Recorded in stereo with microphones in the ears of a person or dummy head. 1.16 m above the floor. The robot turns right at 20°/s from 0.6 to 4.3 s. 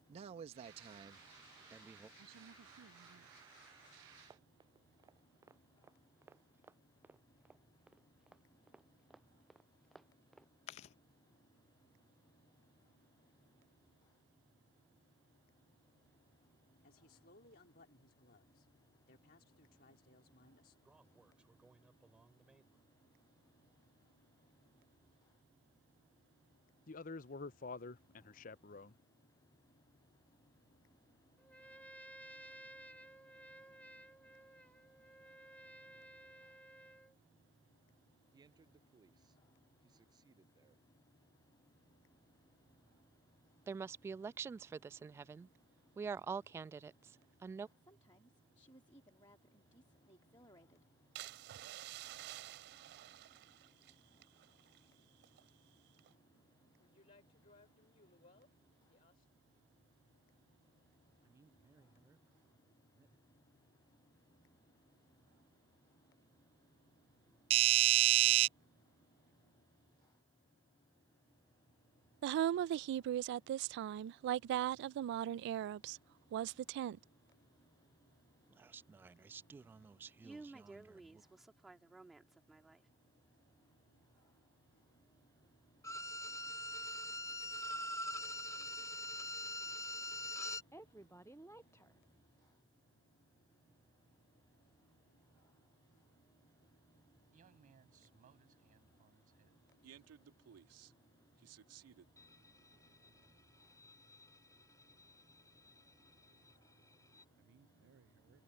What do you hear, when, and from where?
0.1 s a man speaking: 35° right (ahead or behind); by 2.1 s 10° right (ahead or behind)
2.2 s a woman speaking: 85° right; by 3.5 s 70° right (ahead or behind)
4.3 s running footsteps: 15° right (ahead or behind); by 10.5 s 10° left (ahead or behind)
10.7 s chewing: 50° left (ahead or behind)
16.8 s a man speaking: 55° left (ahead or behind)
20.9 s a man speaking: 5° left (ahead or behind)
26.9 s a man speaking: 55° left (ahead or behind)
31.4 s a trumpet: 10° left (ahead or behind)
38.3 s a man speaking: 15° right (ahead or behind)
43.7 s a woman speaking: 15° right (ahead or behind)
47.8 s a woman speaking: 30° left (ahead or behind)
51.1 s a splash: 65° right (ahead or behind)
56.8 s a woman speaking: 50° left (ahead or behind)
61.2 s a man speaking: 10° right (ahead or behind)
67.5 s a doorbell: 35° right (ahead or behind)
72.2 s a woman speaking: 65° right (ahead or behind)
78.5 s a man speaking: 10° right (ahead or behind)
80.2 s a woman speaking: 5° left (ahead or behind)
85.8 s a violin: 15° left (ahead or behind)
90.7 s a woman speaking: 15° left (ahead or behind)
97.3 s a man speaking: 35° right (ahead or behind)
99.8 s a man speaking: 75° right (ahead or behind)
102.2 s a violin: 25° left (ahead or behind)
107.3 s a man speaking: 60° right (ahead or behind)